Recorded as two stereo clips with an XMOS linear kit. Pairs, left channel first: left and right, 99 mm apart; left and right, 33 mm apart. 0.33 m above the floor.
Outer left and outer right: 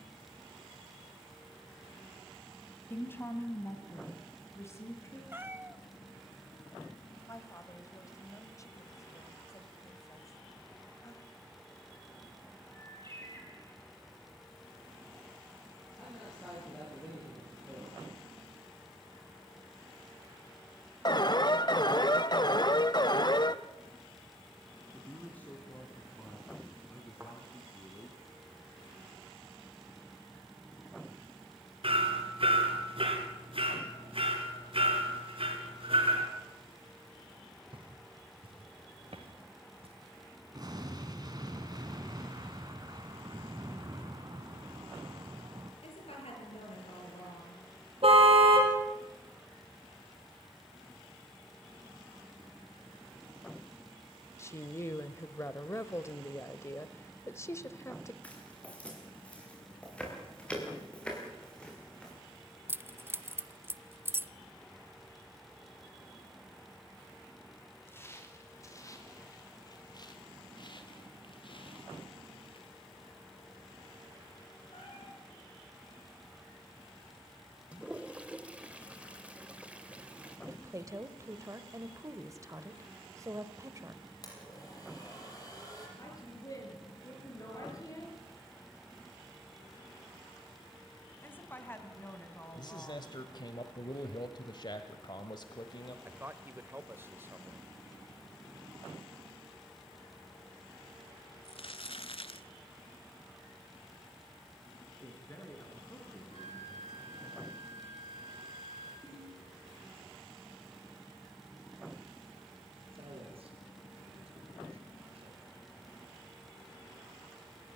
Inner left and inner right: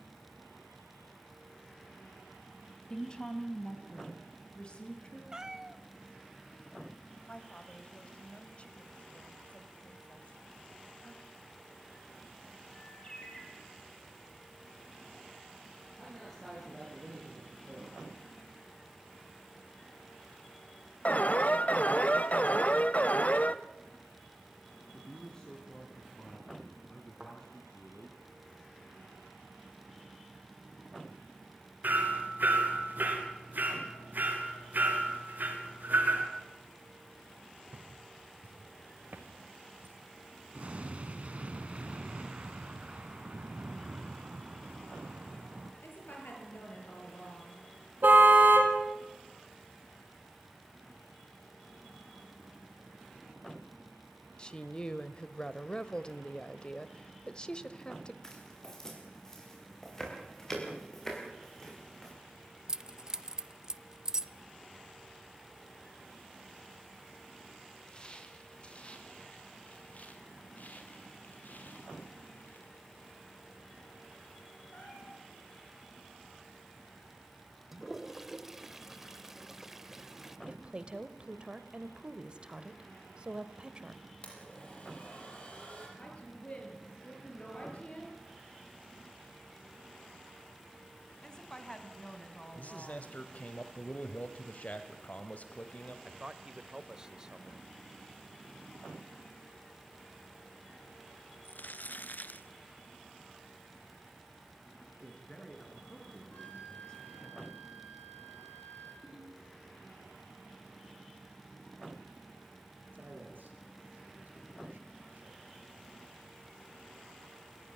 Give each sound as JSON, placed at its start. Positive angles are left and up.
{"t": 2.9, "sound": "a woman speaking", "side_deg": 20, "distance_m": 2.0}
{"t": 5.3, "sound": "a cat meowing", "side_deg": -20, "distance_m": 0.8}
{"t": 7.3, "sound": "a woman speaking", "side_deg": 35, "distance_m": 2.0}
{"t": 12.7, "sound": "a bird", "side_deg": 30, "distance_m": 6.0}
{"t": 16.0, "sound": "a man speaking", "side_deg": 10, "distance_m": 7.5}
{"t": 21.1, "sound": "an alarm", "side_deg": 50, "distance_m": 1.0}
{"t": 24.9, "sound": "a man speaking", "side_deg": 20, "distance_m": 3.0}
{"t": 27.2, "sound": "a thud", "side_deg": -15, "distance_m": 6.5}
{"t": 31.8, "sound": "hammering", "side_deg": -65, "distance_m": 4.0}
{"t": 37.7, "sound": "footsteps", "side_deg": -60, "distance_m": 4.0}
{"t": 40.5, "sound": "an explosion", "side_deg": -40, "distance_m": 2.5}
{"t": 45.8, "sound": "a woman speaking", "side_deg": 80, "distance_m": 8.5}
{"t": 48.0, "sound": "a car horn", "side_deg": -75, "distance_m": 4.0}
{"t": 54.4, "sound": "a woman speaking", "side_deg": 30, "distance_m": 1.1}
{"t": 58.2, "sound": "footsteps", "side_deg": 15, "distance_m": 6.5}
{"t": 62.7, "sound": "keys jangling", "side_deg": -20, "distance_m": 0.6}
{"t": 67.9, "sound": "footsteps", "side_deg": 25, "distance_m": 3.0}
{"t": 74.7, "sound": "a cat meowing", "side_deg": 60, "distance_m": 8.5}
{"t": 77.7, "sound": "a toilet flushing", "side_deg": -10, "distance_m": 1.2}
{"t": 80.5, "sound": "a woman speaking", "side_deg": -30, "distance_m": 1.5}
{"t": 84.2, "sound": "a blender", "side_deg": 40, "distance_m": 7.0}
{"t": 86.0, "sound": "a woman speaking", "side_deg": 35, "distance_m": 7.0}
{"t": 91.2, "sound": "a woman speaking", "side_deg": 20, "distance_m": 3.0}
{"t": 92.5, "sound": "a man speaking", "side_deg": 50, "distance_m": 1.3}
{"t": 96.0, "sound": "a man speaking", "side_deg": -20, "distance_m": 1.0}
{"t": 101.5, "sound": "crumpling", "side_deg": 65, "distance_m": 0.7}
{"t": 105.0, "sound": "a man speaking", "side_deg": 25, "distance_m": 4.5}
{"t": 106.3, "sound": "a flute", "side_deg": 65, "distance_m": 8.0}
{"t": 109.0, "sound": "a ringtone", "side_deg": -10, "distance_m": 9.0}
{"t": 112.9, "sound": "a man speaking", "side_deg": -75, "distance_m": 5.5}